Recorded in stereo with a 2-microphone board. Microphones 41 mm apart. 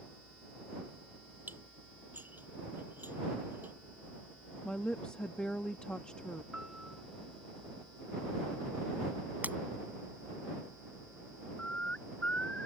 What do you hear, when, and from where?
1.5 s dishes clattering: 50° right (ahead or behind)
4.7 s a woman speaking: 25° left (ahead or behind)
6.5 s a piano: 20° right (ahead or behind)
9.4 s breaking glass: 45° right (ahead or behind)
11.6 s a bird: 35° left (ahead or behind)